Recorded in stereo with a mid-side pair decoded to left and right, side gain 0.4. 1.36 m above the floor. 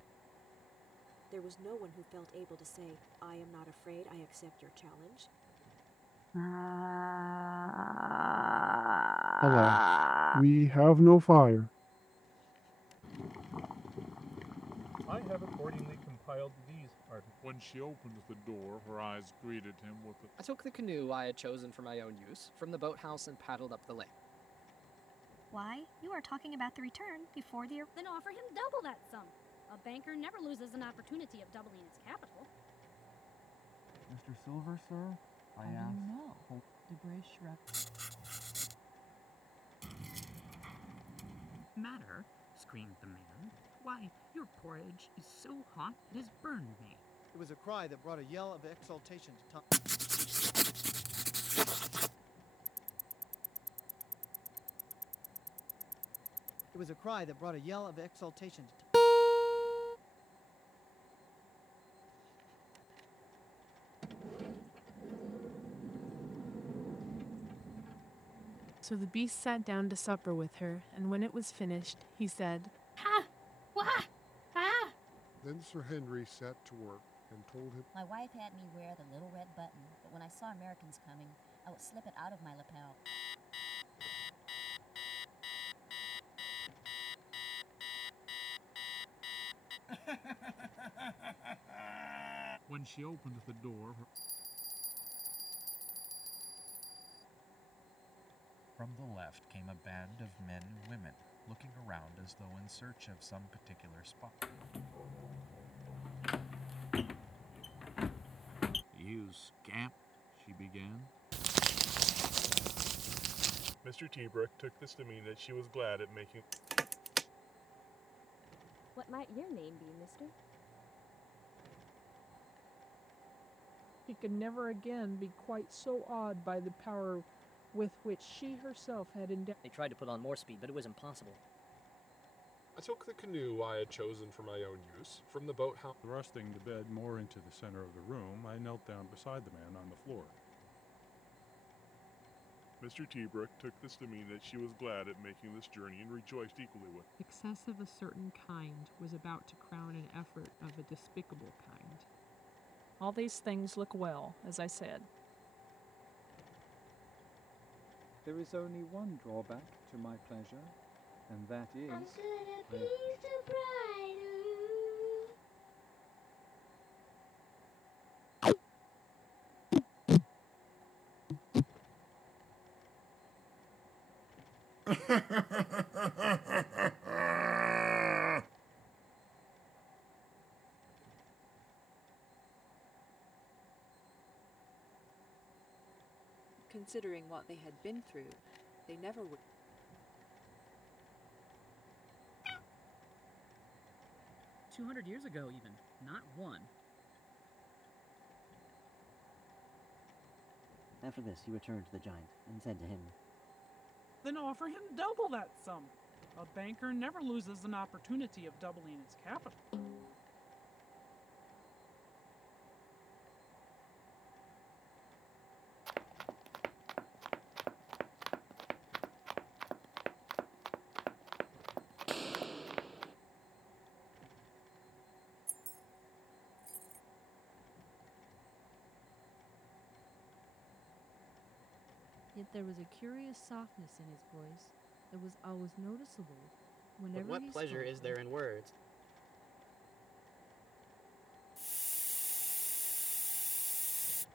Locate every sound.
1.3 s a woman speaking: 45° right
6.3 s frying: 5° left
9.4 s a man speaking: straight ahead
13.0 s boiling: 30° left
15.1 s a man speaking: 20° right
17.4 s a man speaking: straight ahead
20.4 s a man speaking: 60° right
25.5 s a woman speaking: 20° right
28.0 s a woman speaking: 70° left
34.1 s a man speaking: 65° left
35.6 s a woman speaking: 45° right
37.7 s writing: 10° right
39.8 s keys jangling: 20° right
41.8 s a man speaking: 25° left
47.3 s a man speaking: 65° left
49.7 s writing: 10° right
52.6 s ticking: 5° right
56.7 s a man speaking: 55° left
58.9 s a guitar: straight ahead
64.0 s a sliding door: 35° right
68.8 s a woman speaking: 10° right
73.0 s a scream: 20° right
75.4 s a man speaking: 30° left
77.9 s a woman speaking: 35° right
83.0 s an alarm clock: 65° left
89.9 s laughter: 25° left
92.7 s a man speaking: 15° right
94.2 s a bell: 5° right
98.8 s a man speaking: straight ahead
104.4 s footsteps: 35° left
108.9 s a man speaking: 25° right
111.3 s crumpling: 65° right
113.8 s a man speaking: 45° right
116.5 s crushing: 35° right
119.0 s a woman speaking: 60° left
124.1 s a woman speaking: 15° right
129.6 s a man speaking: 10° left
132.8 s a man speaking: 5° left
136.0 s a man speaking: 55° left
142.8 s a man speaking: 40° left
147.2 s a woman speaking: 45° left
153.0 s a woman speaking: 55° right
158.3 s a man speaking: 35° right
161.9 s singing: 65° left
168.4 s tape being pulled: 50° left
174.9 s laughter: 40° right
186.6 s a woman speaking: 15° left
192.4 s a cat meowing: 35° left
194.7 s a man speaking: 15° right
201.0 s a man speaking: 5° right
204.2 s a woman speaking: 15° right
209.7 s a snare drum: 60° left
215.9 s running footsteps: 45° right
222.1 s an explosion: 25° right
225.5 s keys jangling: 30° right
232.3 s a woman speaking: 40° right
237.2 s a man speaking: 60° right
241.6 s a hiss: 5° left